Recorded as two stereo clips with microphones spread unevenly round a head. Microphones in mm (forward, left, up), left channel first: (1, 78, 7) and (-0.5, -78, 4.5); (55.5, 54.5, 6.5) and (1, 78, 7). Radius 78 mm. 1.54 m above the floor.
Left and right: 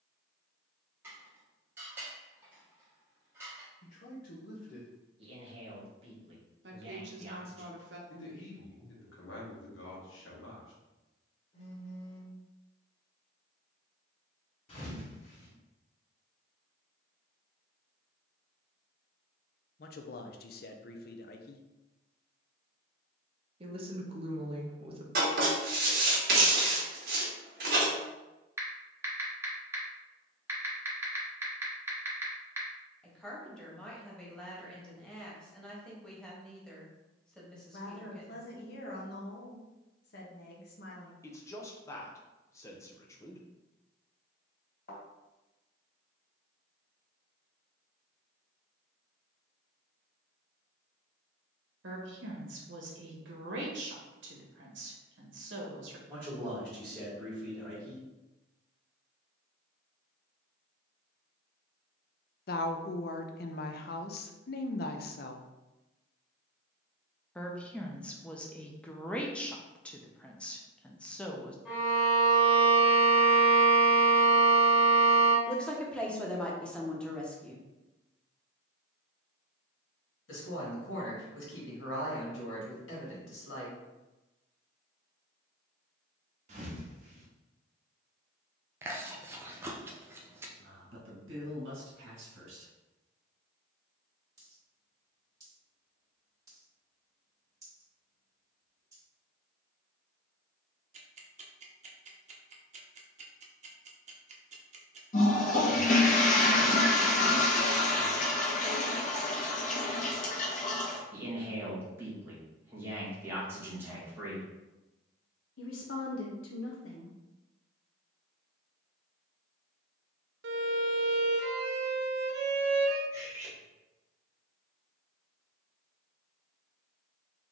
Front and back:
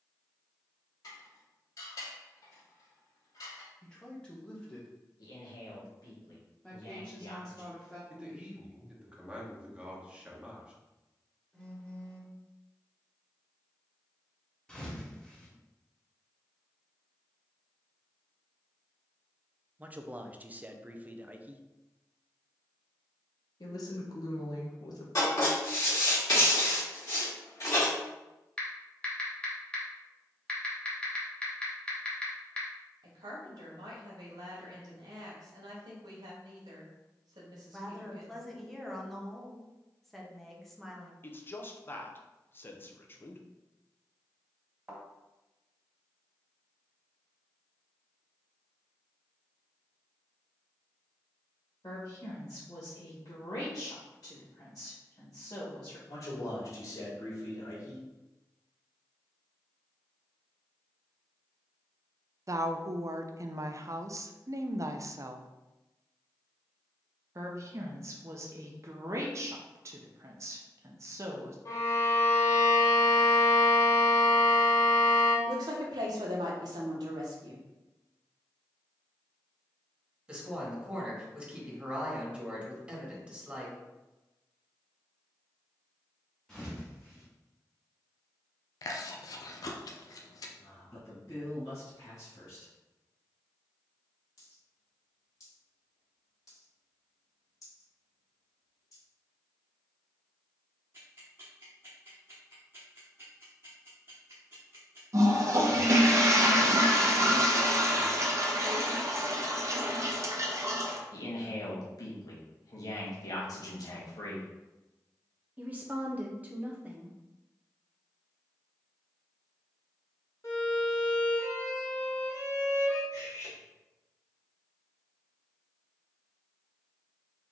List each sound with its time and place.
1.0 s dishes clattering: 15° right, 1.9 m
3.8 s a man speaking: 55° left, 0.9 m
5.2 s a man speaking: 35° right, 1.6 m
6.6 s a woman speaking: 105° right, 0.8 m
8.1 s a man speaking: 85° left, 1.5 m
11.5 s a phone buzzing: 50° left, 1.7 m
14.7 s a thud: 50° left, 1.7 m
19.8 s a man speaking: 95° left, 0.5 m
23.6 s a woman speaking: 35° right, 0.9 m
25.1 s writing: 70° right, 1.5 m
28.6 s typing on a keyboard: 50° right, 1.0 m
33.0 s a woman speaking: 175° left, 1.2 m
37.7 s a woman speaking: 65° left, 1.1 m
41.2 s a man speaking: 20° left, 0.7 m
44.9 s a thud: 100° left, 1.9 m
51.8 s a woman speaking: 80° right, 1.4 m
56.1 s a man speaking: 15° right, 2 m
62.5 s a woman speaking: 120° left, 0.6 m
67.3 s a woman speaking: 170° left, 0.6 m
71.7 s a violin: 5° right, 2.0 m
75.5 s a woman speaking: 175° left, 0.9 m
80.3 s a woman speaking: 85° left, 2 m
86.5 s a thud: 100° right, 1.0 m
88.8 s chewing: 15° right, 0.5 m
90.6 s a man speaking: 80° right, 2 m
94.4 s a dropped coin: 20° right, 1.9 m
100.9 s ticking: 135° right, 0.7 m
105.1 s a toilet flushing: 125° left, 0.9 m
111.1 s a man speaking: 15° right, 1.4 m
115.6 s a woman speaking: 90° left, 0.7 m
120.4 s a violin: 85° right, 0.6 m
123.1 s cutlery clinking: 20° right, 1.3 m